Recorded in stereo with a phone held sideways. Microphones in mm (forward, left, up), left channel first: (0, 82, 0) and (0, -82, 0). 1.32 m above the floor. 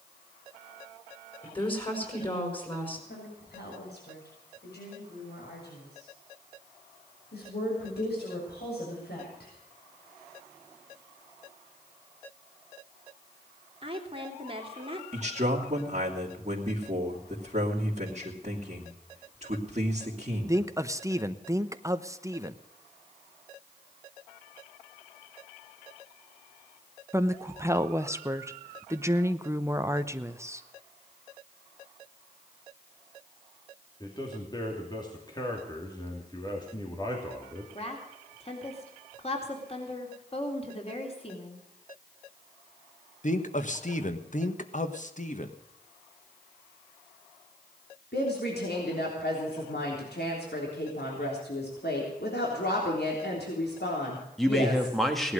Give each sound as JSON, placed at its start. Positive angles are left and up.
{"t": 1.4, "sound": "a woman speaking", "side_deg": 30, "distance_m": 4.5}
{"t": 3.1, "sound": "a woman speaking", "side_deg": 85, "distance_m": 6.0}
{"t": 7.3, "sound": "a woman speaking", "side_deg": 80, "distance_m": 7.0}
{"t": 13.8, "sound": "a woman speaking", "side_deg": -35, "distance_m": 3.0}
{"t": 15.1, "sound": "a man speaking", "side_deg": -45, "distance_m": 3.0}
{"t": 20.5, "sound": "a man speaking", "side_deg": -20, "distance_m": 0.9}
{"t": 27.1, "sound": "a woman speaking", "side_deg": -15, "distance_m": 0.9}
{"t": 34.0, "sound": "a man speaking", "side_deg": 25, "distance_m": 3.0}
{"t": 37.8, "sound": "a woman speaking", "side_deg": 40, "distance_m": 3.5}
{"t": 43.2, "sound": "a man speaking", "side_deg": 50, "distance_m": 1.4}
{"t": 48.1, "sound": "a woman speaking", "side_deg": 85, "distance_m": 3.5}
{"t": 54.4, "sound": "a man speaking", "side_deg": 0, "distance_m": 2.5}